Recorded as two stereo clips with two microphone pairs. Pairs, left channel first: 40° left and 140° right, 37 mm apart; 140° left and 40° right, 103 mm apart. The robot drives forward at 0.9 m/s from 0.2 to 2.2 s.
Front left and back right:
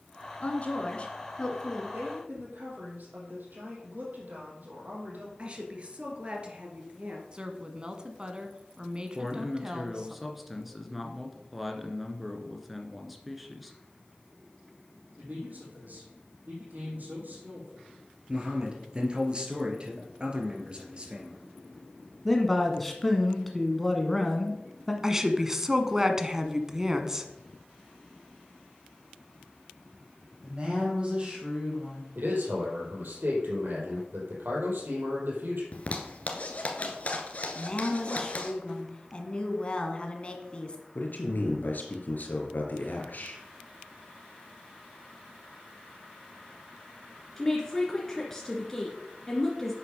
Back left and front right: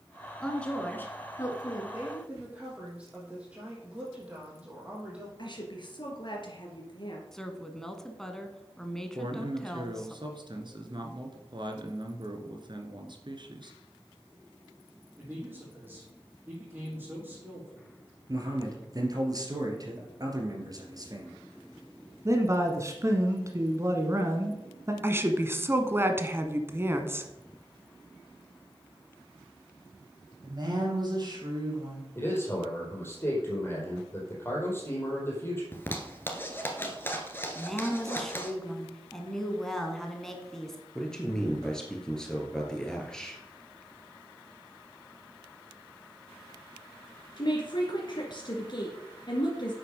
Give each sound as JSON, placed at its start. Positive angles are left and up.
{"t": 0.4, "sound": "a woman speaking", "azimuth_deg": 60, "distance_m": 2.5}
{"t": 1.9, "sound": "a woman speaking", "azimuth_deg": -110, "distance_m": 5.0}
{"t": 5.4, "sound": "a woman speaking", "azimuth_deg": 170, "distance_m": 2.5}
{"t": 7.3, "sound": "a woman speaking", "azimuth_deg": -135, "distance_m": 1.2}
{"t": 9.2, "sound": "a man speaking", "azimuth_deg": -55, "distance_m": 1.8}
{"t": 15.2, "sound": "a man speaking", "azimuth_deg": -105, "distance_m": 6.0}
{"t": 18.3, "sound": "a man speaking", "azimuth_deg": -80, "distance_m": 2.5}
{"t": 22.2, "sound": "a man speaking", "azimuth_deg": -40, "distance_m": 1.1}
{"t": 25.0, "sound": "a woman speaking", "azimuth_deg": -75, "distance_m": 1.2}
{"t": 30.4, "sound": "a woman speaking", "azimuth_deg": -80, "distance_m": 4.5}
{"t": 32.1, "sound": "a man speaking", "azimuth_deg": -150, "distance_m": 4.5}
{"t": 35.7, "sound": "a zipper", "azimuth_deg": 75, "distance_m": 1.8}
{"t": 37.5, "sound": "a woman speaking", "azimuth_deg": 55, "distance_m": 1.8}
{"t": 41.0, "sound": "a man speaking", "azimuth_deg": 60, "distance_m": 2.5}
{"t": 47.4, "sound": "a woman speaking", "azimuth_deg": 115, "distance_m": 1.9}